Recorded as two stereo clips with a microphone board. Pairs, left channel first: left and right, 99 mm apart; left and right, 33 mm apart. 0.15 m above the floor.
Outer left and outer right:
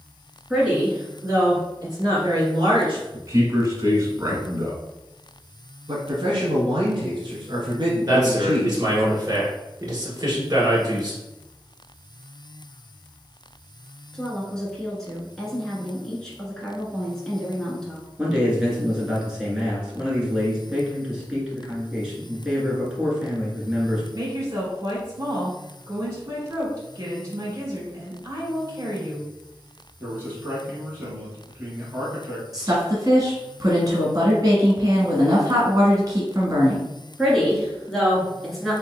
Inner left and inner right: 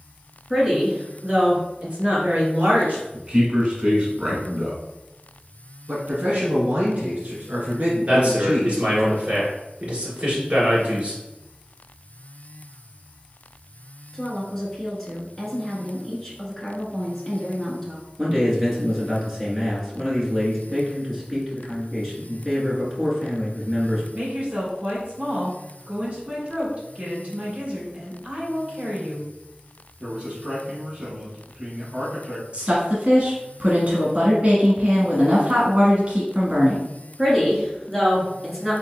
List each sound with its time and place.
0.5 s a woman speaking: 10° right (ahead or behind), 1.6 m; by 3.0 s 55° right (ahead or behind), 2.5 m
3.1 s a man speaking: 30° right (ahead or behind), 1.6 m
5.9 s a man speaking: 50° right (ahead or behind), 1.7 m
8.1 s a man speaking: 40° right (ahead or behind), 1.9 m
14.1 s a woman speaking: 5° left (ahead or behind), 1.5 m
18.2 s a man speaking: 5° right (ahead or behind), 1.8 m
24.1 s a woman speaking: 30° right (ahead or behind), 2 m
30.0 s a man speaking: 20° right (ahead or behind), 2.0 m
32.5 s a woman speaking: 35° right (ahead or behind), 1.3 m
37.2 s a woman speaking: centre (ahead or behind), 2 m